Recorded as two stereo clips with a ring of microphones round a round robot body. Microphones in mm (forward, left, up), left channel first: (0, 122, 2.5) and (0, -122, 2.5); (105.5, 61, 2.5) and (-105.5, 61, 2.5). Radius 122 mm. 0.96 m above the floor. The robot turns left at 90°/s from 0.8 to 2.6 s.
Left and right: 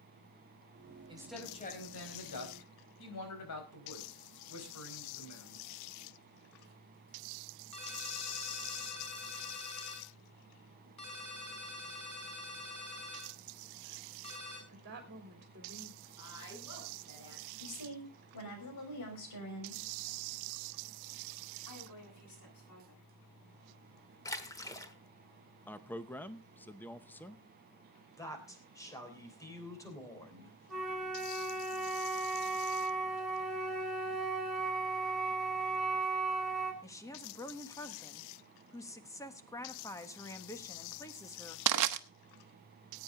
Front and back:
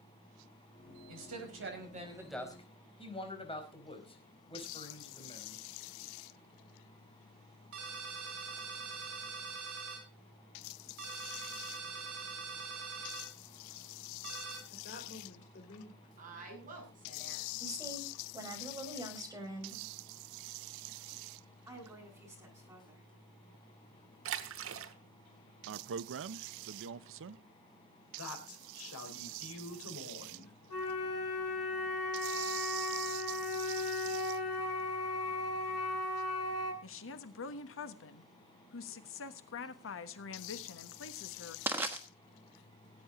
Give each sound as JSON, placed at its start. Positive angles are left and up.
{"t": 1.1, "sound": "a man speaking", "azimuth_deg": -160, "distance_m": 4.5}
{"t": 7.7, "sound": "a ringtone", "azimuth_deg": 155, "distance_m": 6.5}
{"t": 14.7, "sound": "a woman speaking", "azimuth_deg": -40, "distance_m": 3.0}
{"t": 16.2, "sound": "a woman speaking", "azimuth_deg": 130, "distance_m": 8.5}
{"t": 17.6, "sound": "a woman speaking", "azimuth_deg": 105, "distance_m": 5.5}
{"t": 21.7, "sound": "a woman speaking", "azimuth_deg": 105, "distance_m": 8.5}
{"t": 24.2, "sound": "a splash", "azimuth_deg": 165, "distance_m": 1.2}
{"t": 25.7, "sound": "a man speaking", "azimuth_deg": 170, "distance_m": 0.7}
{"t": 28.2, "sound": "a woman speaking", "azimuth_deg": 10, "distance_m": 3.5}
{"t": 30.7, "sound": "a flute", "azimuth_deg": 0, "distance_m": 5.0}
{"t": 36.8, "sound": "a woman speaking", "azimuth_deg": 10, "distance_m": 1.4}
{"t": 41.7, "sound": "crushing", "azimuth_deg": -100, "distance_m": 1.0}